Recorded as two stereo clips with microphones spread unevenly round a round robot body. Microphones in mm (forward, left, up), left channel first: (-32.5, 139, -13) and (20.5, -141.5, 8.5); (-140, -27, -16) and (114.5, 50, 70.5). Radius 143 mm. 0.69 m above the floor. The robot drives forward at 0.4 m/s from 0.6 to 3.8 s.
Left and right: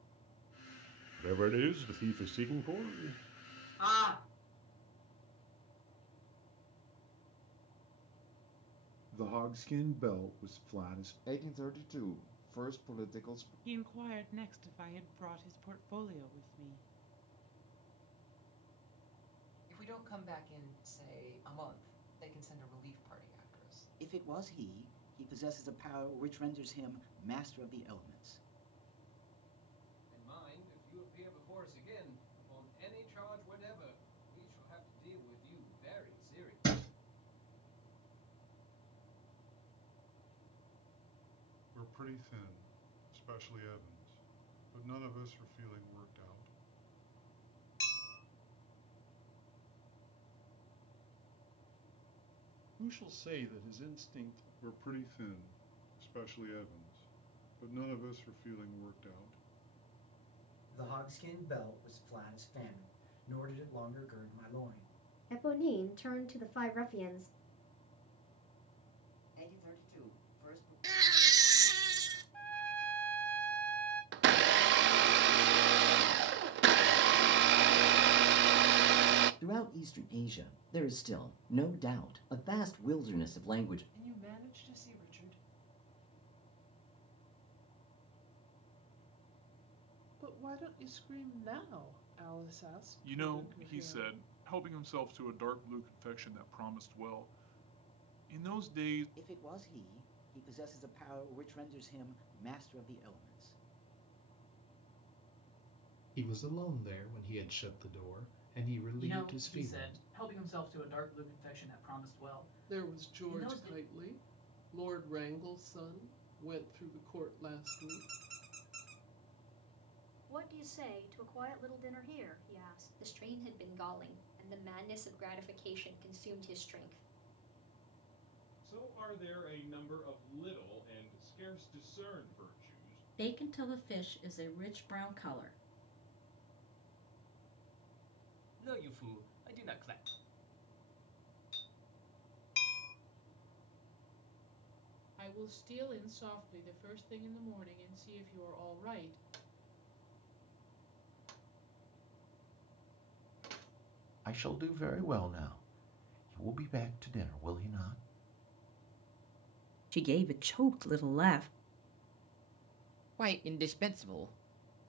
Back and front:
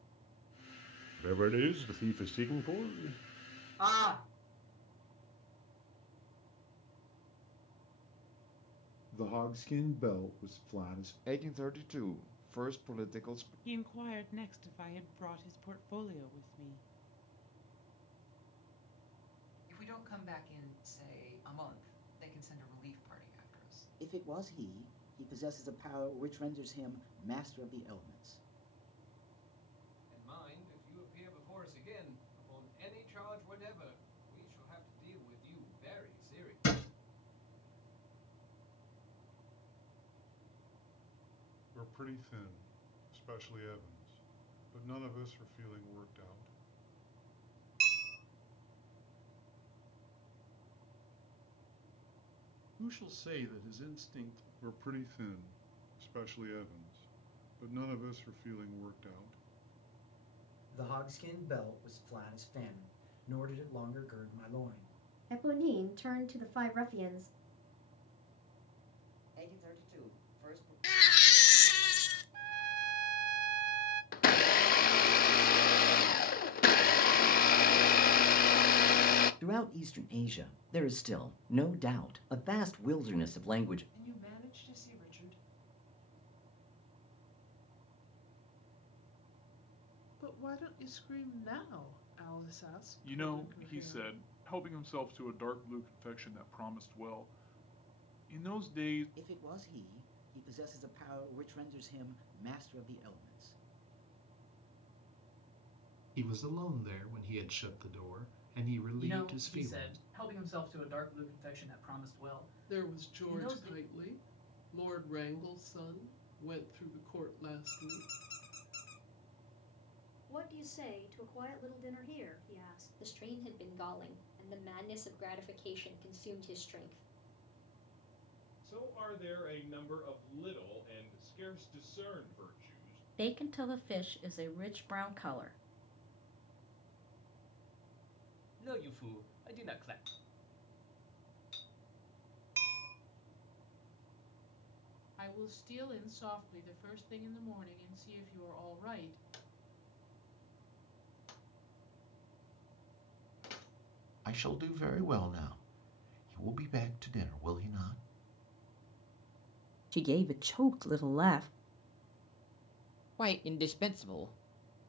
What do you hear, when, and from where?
1.2 s a man speaking: 30° right, 0.6 m; by 3.2 s 160° right, 0.7 m
3.8 s a scream: 105° left, 1.1 m
9.1 s a man speaking: 130° right, 0.7 m
11.3 s a man speaking: 145° left, 0.5 m
13.7 s a woman speaking: 140° right, 0.8 m
19.7 s a woman speaking: straight behind, 4.5 m
24.0 s a man speaking: 75° right, 0.8 m
30.1 s a man speaking: 110° left, 5 m
36.6 s a thud: straight behind, 4.5 m
41.7 s a man speaking: 85° right, 1.5 m
47.8 s a bell: 55° left, 2.5 m
52.8 s a man speaking: 25° right, 1.0 m
54.6 s a man speaking: 75° left, 0.7 m
60.7 s a man speaking: 150° left, 3.5 m
65.3 s a woman speaking: 70° left, 1.2 m
69.4 s a man speaking: 75° left, 3 m
70.8 s a baby crying: 160° right, 0.6 m
72.3 s a trumpet: 20° left, 0.6 m
74.1 s a blender: 130° right, 0.5 m
79.4 s a man speaking: 150° left, 1.0 m
83.9 s a woman speaking: 160° right, 3.5 m
90.2 s a woman speaking: 150° right, 1.2 m
93.0 s a man speaking: 95° right, 0.8 m
99.2 s a man speaking: 25° left, 0.9 m
106.2 s a man speaking: 40° left, 1.5 m
109.0 s a man speaking: 105° left, 5 m
112.7 s a woman speaking: 155° right, 1.6 m
117.7 s a squeak: 165° right, 3.5 m
120.3 s a woman speaking: 110° right, 2 m
123.0 s a woman speaking: 110° right, 1.8 m
128.6 s a man speaking: 145° left, 3 m
133.2 s a woman speaking: 120° left, 1.4 m
138.6 s a man speaking: 85° right, 1.6 m
140.1 s a clink: 110° left, 3.5 m
142.6 s a bell: 85° left, 0.7 m
145.2 s a woman speaking: 145° right, 2.5 m
149.3 s a drawer: 125° right, 1.8 m
154.2 s a man speaking: 5° left, 0.9 m
159.9 s a woman speaking: 85° right, 0.5 m
163.2 s a man speaking: 135° right, 0.6 m